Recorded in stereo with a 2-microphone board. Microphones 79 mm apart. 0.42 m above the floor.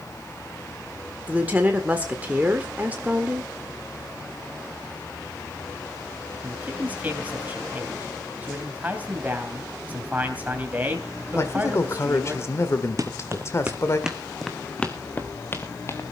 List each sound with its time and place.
1.3 s a woman speaking: 20° right (ahead or behind), 1.2 m
6.4 s a man speaking: 20° right (ahead or behind), 3 m
11.3 s a man speaking: 40° left (ahead or behind), 1.5 m
13.0 s running footsteps: 45° right (ahead or behind), 1.5 m; by 16.0 s 35° left (ahead or behind), 2 m